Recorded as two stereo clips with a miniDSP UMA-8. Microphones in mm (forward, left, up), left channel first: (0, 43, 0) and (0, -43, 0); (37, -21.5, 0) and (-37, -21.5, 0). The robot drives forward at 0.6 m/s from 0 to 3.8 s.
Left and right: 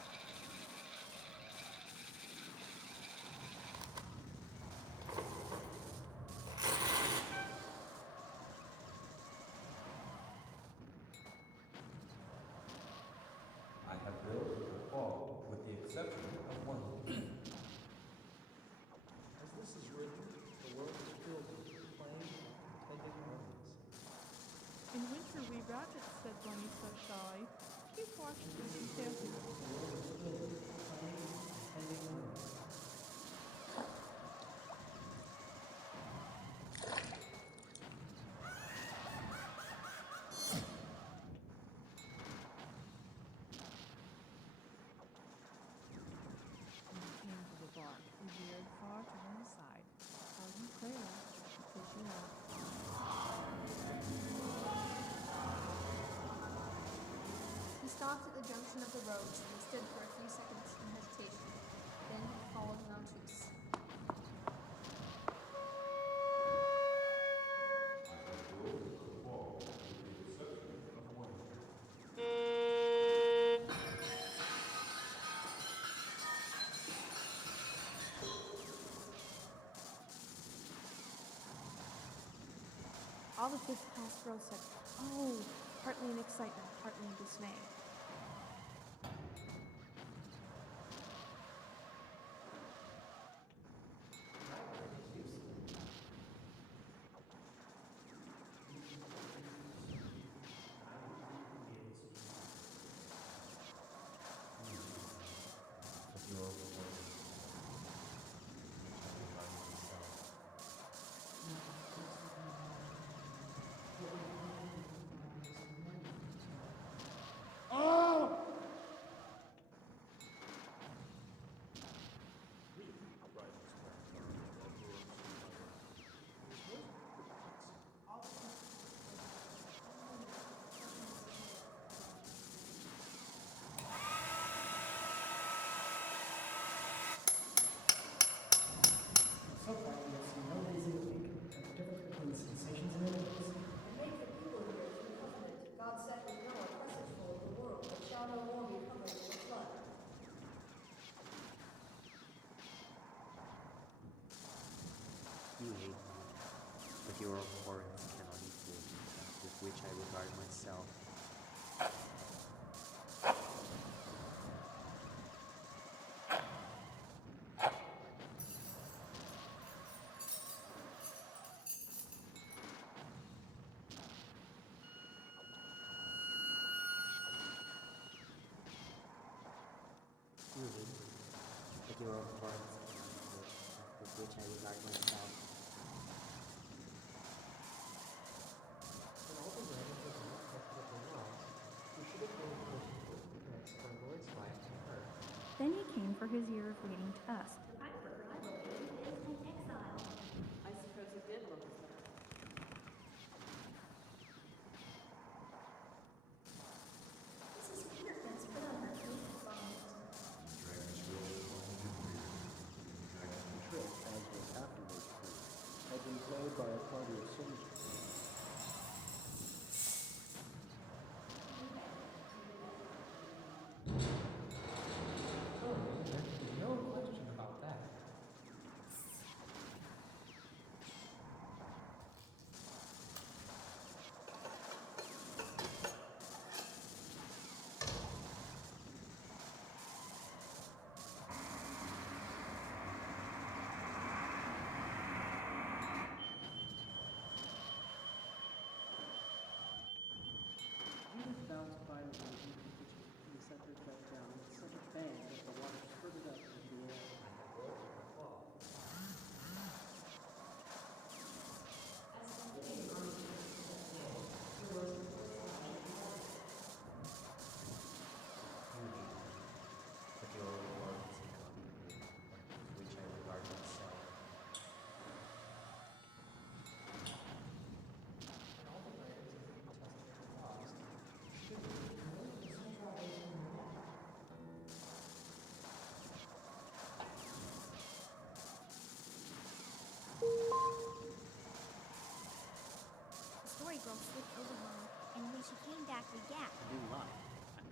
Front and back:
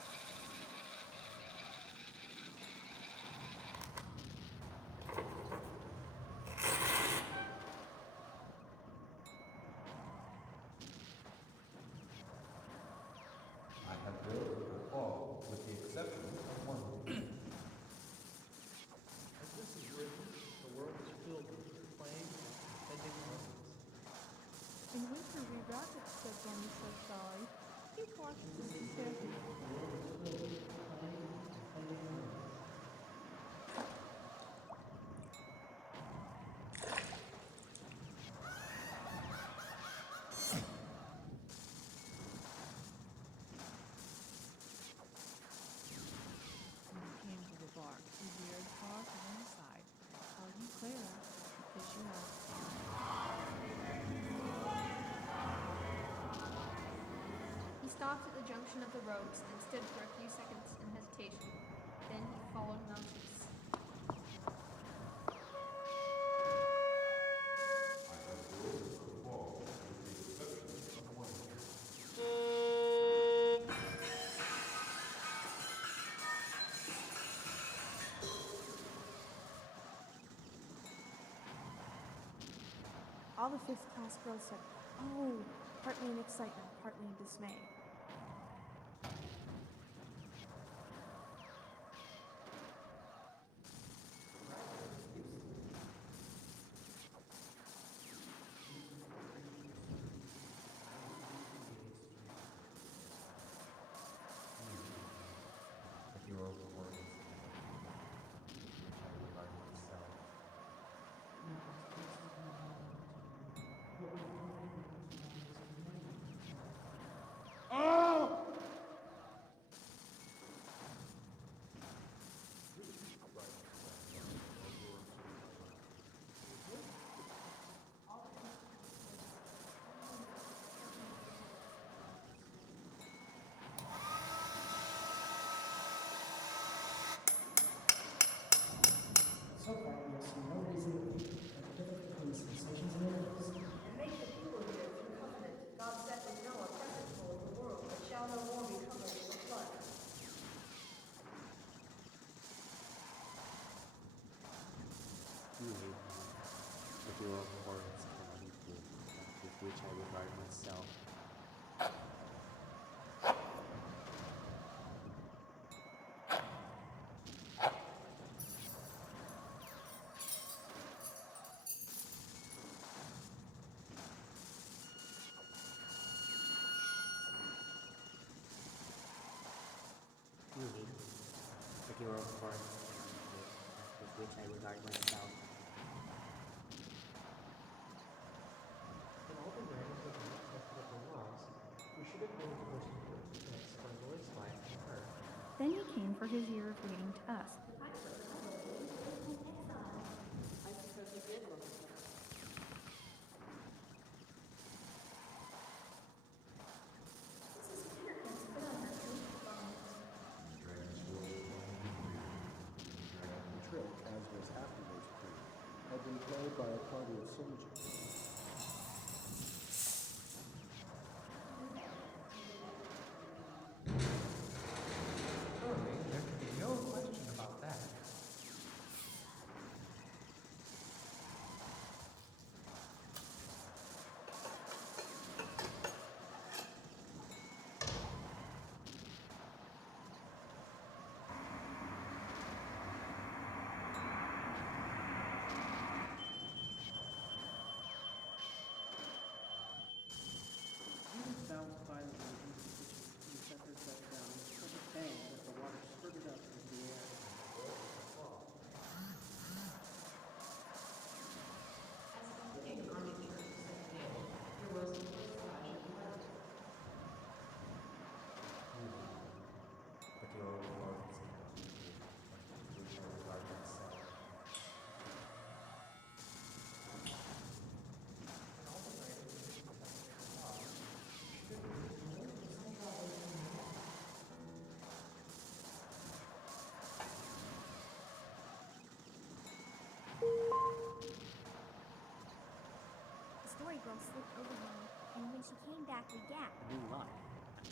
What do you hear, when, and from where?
3.7 s tearing paper: 130° right, 1.7 m
7.3 s a trumpet: 160° left, 2.5 m
13.8 s a man speaking: 40° left, 4 m
17.1 s throat clearing: 105° right, 1.4 m
19.4 s a man speaking: 105° right, 2.5 m
24.9 s a woman speaking: 160° right, 0.7 m
28.4 s a man speaking: 170° left, 5 m
33.7 s a splash: 125° left, 1.1 m
38.4 s laughter: 30° left, 3.5 m
40.3 s a thud: 130° right, 1.6 m
46.9 s a woman speaking: 85° left, 0.7 m
50.2 s a woman speaking: 90° left, 1.0 m
52.5 s singing: 100° right, 2.5 m
57.8 s a woman speaking: 115° right, 1.4 m
63.7 s knocking: straight ahead, 0.7 m
65.5 s a flute: 50° left, 0.9 m
68.0 s a man speaking: 70° left, 7 m
72.2 s a violin: 5° right, 0.8 m
73.7 s breaking glass: 55° right, 3.5 m
78.2 s a cowbell: 20° left, 9.5 m
83.4 s a woman speaking: 155° right, 0.7 m
89.0 s a door slam: 90° right, 3.5 m
94.5 s a man speaking: 170° left, 9.5 m
98.6 s a man speaking: 45° left, 9 m
104.6 s a man speaking: 125° right, 3 m
111.4 s a woman speaking: 155° right, 8.5 m
117.7 s a scream: 75° left, 1.4 m
122.7 s a man speaking: 35° right, 3 m
128.1 s a woman speaking: 5° right, 6 m
133.8 s a hair dryer: 155° left, 0.8 m
137.3 s hammering: 50° left, 1.0 m
139.5 s a man speaking: 20° left, 4.5 m
143.8 s a woman speaking: 110° left, 4.5 m
149.1 s tape being pulled: 165° right, 8.5 m
155.6 s a man speaking: 175° left, 1.0 m
161.8 s a zipper: 35° right, 1.0 m
168.4 s keys jangling: 170° right, 4.5 m
174.8 s a violin: 20° right, 0.8 m
180.5 s a man speaking: 60° right, 1.8 m
184.9 s a camera shutter: 80° left, 0.6 m
189.3 s a man speaking: 140° right, 2.0 m
195.6 s a woman speaking: 135° left, 0.6 m
197.7 s a woman speaking: 5° right, 9.5 m
200.6 s a woman speaking: 25° left, 2 m
202.0 s a squeak: 150° left, 0.6 m
207.6 s a woman speaking: 35° left, 3 m
210.3 s a man speaking: 175° right, 7 m
213.5 s a man speaking: 30° right, 1.4 m
217.8 s a dropped coin: 85° left, 7.5 m
221.4 s a woman speaking: 120° left, 5.5 m
223.9 s crushing: 85° left, 4.5 m
225.6 s a man speaking: 90° right, 3 m
228.9 s whispering: 70° left, 3.5 m
232.0 s sawing: 145° right, 2.5 m
234.3 s dishes clattering: 135° right, 1.5 m
237.8 s a door slam: 40° left, 2 m
241.3 s a bird: 25° right, 3.5 m
246.2 s a fire alarm: 105° left, 6.5 m
251.1 s a woman speaking: 120° left, 1.5 m
257.2 s a man speaking: 35° left, 3 m
258.7 s a phone buzzing: 35° left, 1.5 m
262.1 s a woman speaking: 75° left, 8.5 m
268.7 s a man speaking: straight ahead, 3.5 m
274.5 s a buzzer: 65° right, 3.5 m
278.6 s a man speaking: 125° right, 5 m
282.0 s a man speaking: 110° left, 7.5 m
284.3 s a guitar: 120° right, 4.5 m
287.0 s a snare drum: 75° right, 2.5 m
290.2 s an alarm: 100° right, 1.1 m
293.4 s a woman speaking: 175° right, 0.6 m
296.6 s a man speaking: 150° right, 0.9 m